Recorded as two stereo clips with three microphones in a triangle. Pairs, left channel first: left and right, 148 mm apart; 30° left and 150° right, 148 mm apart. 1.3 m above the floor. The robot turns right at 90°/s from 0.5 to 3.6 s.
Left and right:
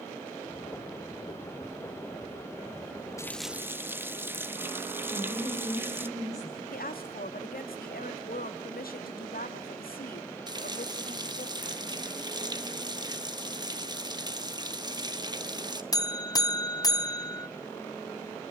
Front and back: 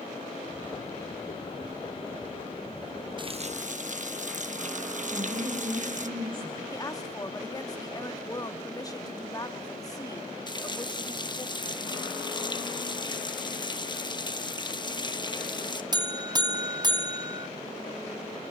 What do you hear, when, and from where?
3.2 s a running tap: 160° left, 1.0 m; by 6.1 s 165° right, 1.0 m
5.1 s a woman speaking: 155° left, 6.5 m
6.7 s a woman speaking: 95° left, 1.9 m
10.5 s a running tap: 30° right, 1.2 m
15.9 s a buzzer: 155° left, 0.5 m